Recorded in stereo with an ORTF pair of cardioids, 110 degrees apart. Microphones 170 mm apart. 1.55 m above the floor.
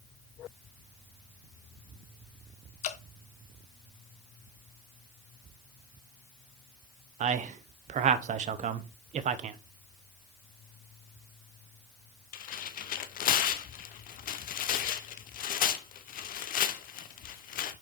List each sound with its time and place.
2.8 s dripping: 45° left, 0.7 m
7.2 s a man speaking: 45° right, 0.7 m
12.3 s tearing paper: 55° left, 0.9 m